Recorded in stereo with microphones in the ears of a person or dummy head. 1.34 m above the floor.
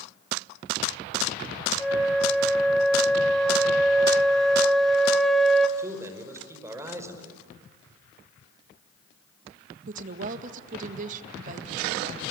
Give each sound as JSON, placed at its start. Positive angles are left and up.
{"t": 1.8, "sound": "a flute", "side_deg": 0, "distance_m": 1.4}
{"t": 5.8, "sound": "a man speaking", "side_deg": -20, "distance_m": 5.0}
{"t": 9.9, "sound": "a woman speaking", "side_deg": -50, "distance_m": 1.7}